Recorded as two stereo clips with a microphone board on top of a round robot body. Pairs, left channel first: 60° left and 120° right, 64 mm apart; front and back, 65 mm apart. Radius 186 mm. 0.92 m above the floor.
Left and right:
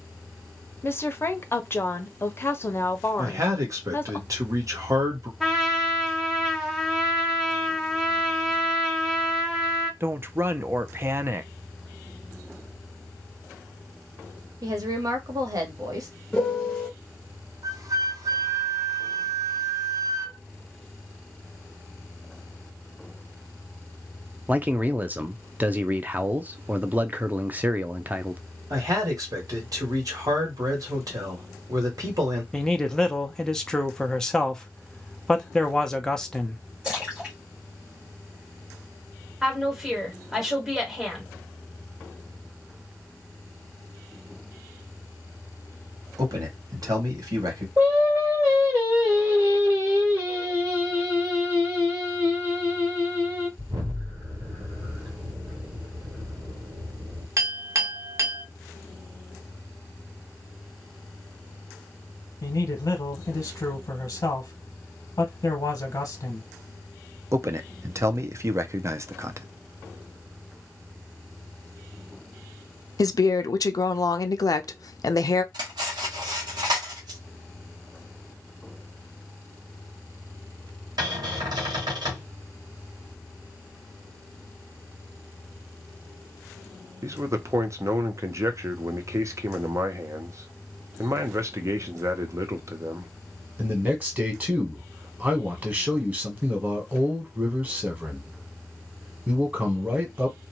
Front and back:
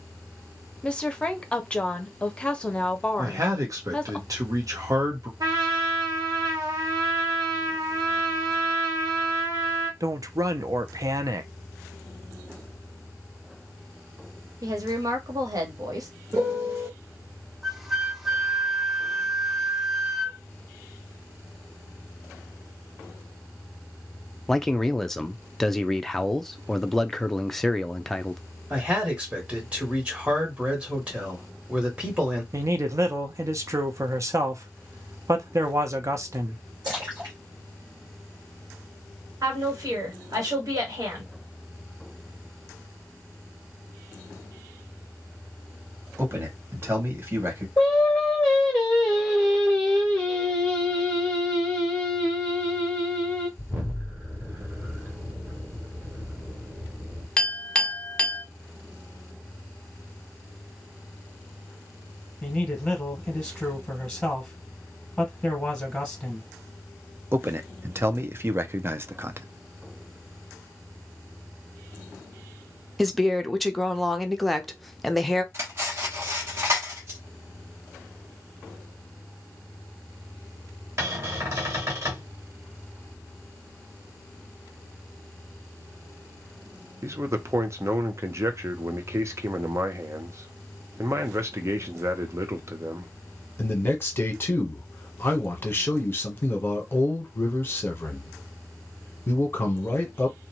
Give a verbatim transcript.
Mister Frank Upjohn of Castleknow Farm. I had expected has... to reach hard... Don't run or panic. He has a remarkable head voice. Liking realism, does he read Howells or the blood-curdling serial entitled I had expected to reach Hardbread's Hotel, where the people in... They needed little, it is true, for herself, but there was Augustine. Have no fear, I shall be at hand. Open it and tell me if you recognize... They needed little, it is true, for herself, but there was Augustine. Open it and tell me if you recognize the content. His beard, which had grown long in neglect, and the hair... These were the points known and conjectured when the case came into my hands, and my investigations added little to them. And the next day, too, I want to show you something of our old River Severn. We will come right up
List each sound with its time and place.
0.8 s a woman speaking: 65° left, 0.9 m
3.2 s a man speaking: 150° right, 1.0 m
5.4 s a trumpet: 155° left, 1.0 m
10.0 s a woman speaking: 170° right, 0.6 m
14.6 s a woman speaking: 150° right, 1.0 m
16.3 s a piano: 135° left, 1.1 m
17.6 s a flute: 95° right, 0.9 m
24.5 s a man speaking: 80° right, 0.6 m
28.7 s a man speaking: 110° right, 1.4 m
32.5 s a man speaking: 140° left, 0.7 m
36.8 s a splash: 165° left, 1.0 m
39.4 s a woman speaking: 150° left, 1.5 m
46.2 s a man speaking: 130° right, 1.8 m
47.8 s singing: 65° right, 0.6 m
53.6 s an explosion: 110° right, 1.1 m
57.4 s a clink: 75° right, 0.7 m
62.4 s a man speaking: 85° left, 1.3 m
67.3 s a man speaking: 140° right, 0.7 m
73.0 s a woman speaking: 90° left, 0.5 m
75.5 s cutlery clinking: 125° right, 1.1 m
81.0 s a cupboard door: 130° right, 1.5 m
87.0 s a man speaking: 145° right, 0.8 m
93.6 s a man speaking: 55° right, 1.2 m